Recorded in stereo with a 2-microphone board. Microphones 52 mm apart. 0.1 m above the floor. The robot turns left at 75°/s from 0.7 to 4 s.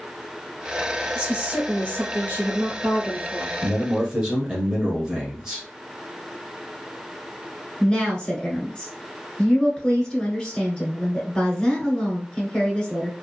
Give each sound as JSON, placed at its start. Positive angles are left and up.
{"t": 1.1, "sound": "a woman speaking", "azimuth_deg": -15, "distance_m": 1.3}
{"t": 3.6, "sound": "a man speaking", "side_deg": -5, "distance_m": 1.2}
{"t": 7.8, "sound": "a woman speaking", "side_deg": 20, "distance_m": 1.2}